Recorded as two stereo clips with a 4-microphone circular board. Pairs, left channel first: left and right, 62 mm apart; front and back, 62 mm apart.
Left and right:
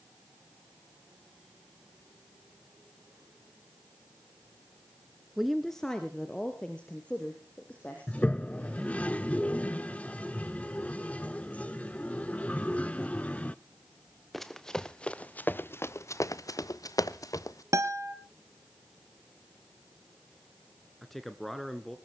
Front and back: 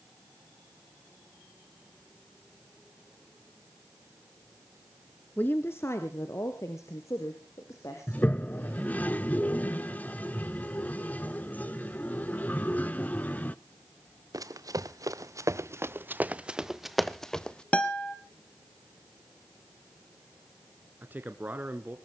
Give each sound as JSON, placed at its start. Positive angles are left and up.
{"t": 5.4, "sound": "a woman speaking", "azimuth_deg": -5, "distance_m": 1.3}
{"t": 8.1, "sound": "a toilet flushing", "azimuth_deg": 40, "distance_m": 0.5}
{"t": 14.3, "sound": "running footsteps", "azimuth_deg": 180, "distance_m": 1.3}
{"t": 17.7, "sound": "a guitar", "azimuth_deg": -65, "distance_m": 1.7}
{"t": 21.0, "sound": "a man speaking", "azimuth_deg": 175, "distance_m": 1.2}